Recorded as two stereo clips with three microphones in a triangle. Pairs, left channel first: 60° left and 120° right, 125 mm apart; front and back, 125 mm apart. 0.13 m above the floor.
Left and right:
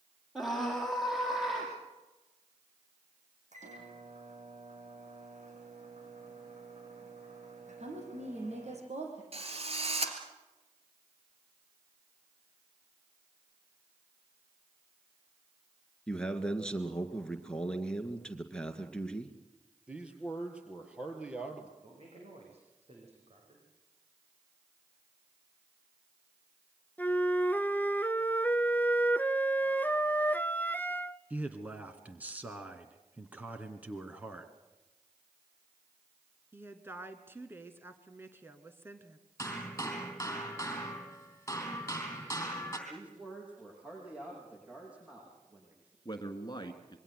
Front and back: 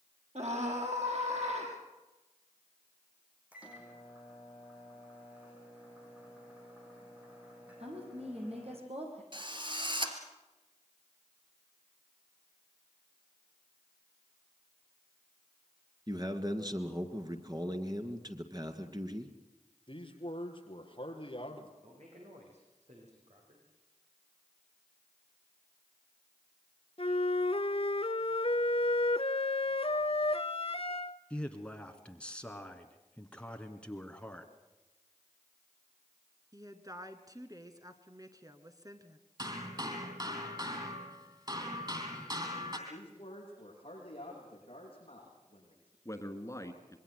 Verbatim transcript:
Come with me and make us both happy. You have then some hope of recalling him to the path of duty? These words were hardly out of Don't make a noise, said Missus Crawford. He had laughed and sighed and caught him to her heart. He had died two days after Mitya was sent to him. These words were hardly out of the guard's mouth when it was... Whether light had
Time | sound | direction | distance
0.3 | a scream | 150° left | 4.5 m
3.5 | a microwave | 100° right | 5 m
7.8 | a woman speaking | 145° right | 6 m
9.3 | a drill | 140° right | 2.5 m
16.1 | a man speaking | 140° left | 1.9 m
19.9 | a man speaking | 40° right | 3 m
21.8 | a man speaking | 155° right | 6.5 m
27.0 | a flute | 15° right | 0.5 m
31.3 | a man speaking | 65° right | 1.8 m
36.5 | a woman speaking | 175° right | 1.5 m
39.4 | hammering | 125° left | 3.5 m
42.9 | a man speaking | 40° right | 8 m
46.0 | a man speaking | 45° left | 1.6 m